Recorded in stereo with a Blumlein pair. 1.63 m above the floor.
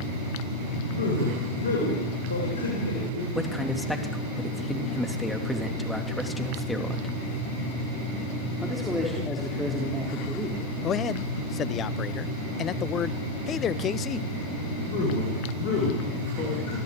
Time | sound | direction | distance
0.7 | a man speaking | 70° left | 8 m
3.4 | a man speaking | 5° left | 3 m
8.6 | a man speaking | 5° left | 3.5 m
10.8 | a man speaking | 25° left | 0.8 m
14.6 | a man speaking | 40° left | 7 m